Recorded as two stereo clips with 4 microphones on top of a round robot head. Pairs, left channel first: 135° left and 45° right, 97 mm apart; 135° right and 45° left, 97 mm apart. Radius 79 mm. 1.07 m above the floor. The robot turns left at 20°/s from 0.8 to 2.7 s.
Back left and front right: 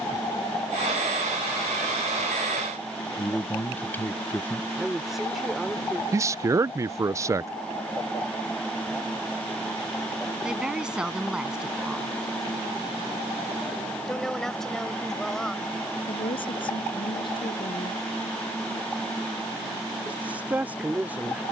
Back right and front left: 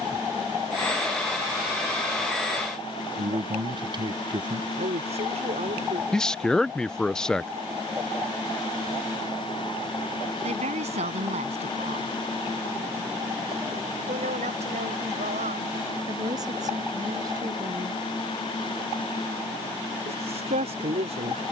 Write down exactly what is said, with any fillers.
We were going to take different roads. He scared me for a second. They very seldom lasted long. We know enough to know who's well off. The voice had something much too long. It's disgusting, isn't it?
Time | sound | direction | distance
3.2 | a man speaking | 65° left | ?
4.8 | a woman speaking | 40° left | ?
6.1 | a man speaking | 60° right | ?
10.4 | a woman speaking | 35° left | ?
14.1 | a woman speaking | 50° left | ?
16.1 | a woman speaking | 100° left | ?
20.1 | a man speaking | 30° left | ?